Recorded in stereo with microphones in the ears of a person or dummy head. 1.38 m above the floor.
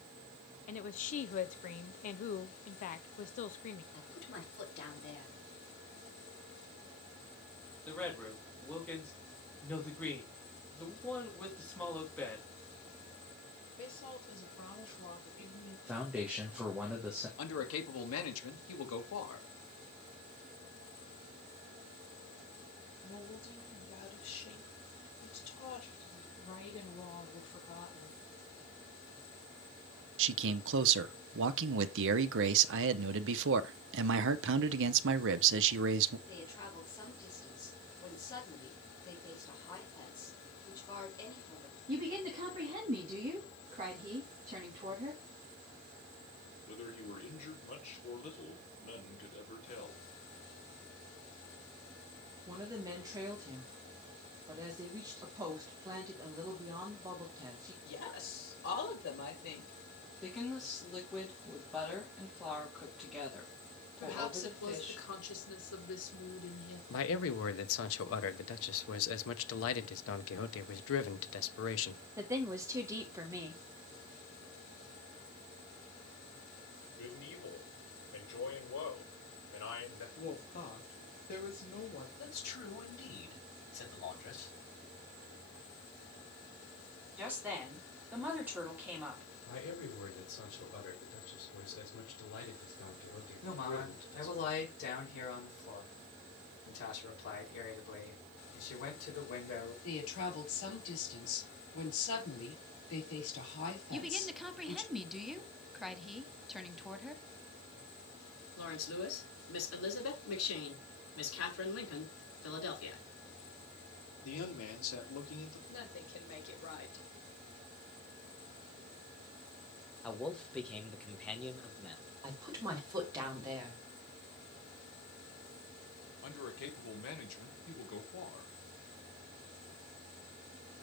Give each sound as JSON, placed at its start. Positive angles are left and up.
{"t": 0.7, "sound": "a woman speaking", "side_deg": 45, "distance_m": 0.5}
{"t": 3.9, "sound": "a woman speaking", "side_deg": 65, "distance_m": 5.0}
{"t": 7.9, "sound": "a man speaking", "side_deg": 10, "distance_m": 2.0}
{"t": 13.8, "sound": "a woman speaking", "side_deg": 50, "distance_m": 2.5}
{"t": 15.9, "sound": "a man speaking", "side_deg": -5, "distance_m": 1.4}
{"t": 17.4, "sound": "a man speaking", "side_deg": 85, "distance_m": 1.6}
{"t": 23.0, "sound": "a woman speaking", "side_deg": 45, "distance_m": 4.5}
{"t": 26.4, "sound": "a woman speaking", "side_deg": 40, "distance_m": 3.0}
{"t": 30.2, "sound": "a man speaking", "side_deg": -70, "distance_m": 0.5}
{"t": 36.3, "sound": "a woman speaking", "side_deg": 25, "distance_m": 3.0}
{"t": 41.9, "sound": "a woman speaking", "side_deg": -35, "distance_m": 1.9}
{"t": 46.7, "sound": "a man speaking", "side_deg": 50, "distance_m": 3.0}
{"t": 52.5, "sound": "a woman speaking", "side_deg": -15, "distance_m": 1.3}
{"t": 57.8, "sound": "a woman speaking", "side_deg": 70, "distance_m": 5.0}
{"t": 60.2, "sound": "a woman speaking", "side_deg": 5, "distance_m": 3.0}
{"t": 64.0, "sound": "a woman speaking", "side_deg": 80, "distance_m": 3.5}
{"t": 66.9, "sound": "a man speaking", "side_deg": 75, "distance_m": 1.0}
{"t": 72.2, "sound": "a woman speaking", "side_deg": -15, "distance_m": 1.2}
{"t": 77.0, "sound": "a man speaking", "side_deg": 80, "distance_m": 5.0}
{"t": 80.2, "sound": "a woman speaking", "side_deg": 45, "distance_m": 1.8}
{"t": 82.2, "sound": "a man speaking", "side_deg": 55, "distance_m": 6.0}
{"t": 87.2, "sound": "a woman speaking", "side_deg": -5, "distance_m": 3.0}
{"t": 89.4, "sound": "a man speaking", "side_deg": 85, "distance_m": 4.0}
{"t": 93.4, "sound": "a man speaking", "side_deg": 65, "distance_m": 3.5}
{"t": 99.8, "sound": "a woman speaking", "side_deg": 85, "distance_m": 5.5}
{"t": 103.9, "sound": "a woman speaking", "side_deg": -5, "distance_m": 1.2}
{"t": 108.6, "sound": "a woman speaking", "side_deg": 85, "distance_m": 4.5}
{"t": 114.2, "sound": "a man speaking", "side_deg": 85, "distance_m": 2.0}
{"t": 115.7, "sound": "a woman speaking", "side_deg": 60, "distance_m": 2.5}
{"t": 120.0, "sound": "a man speaking", "side_deg": 5, "distance_m": 1.1}
{"t": 122.2, "sound": "a woman speaking", "side_deg": -20, "distance_m": 2.0}
{"t": 126.2, "sound": "a man speaking", "side_deg": 60, "distance_m": 1.7}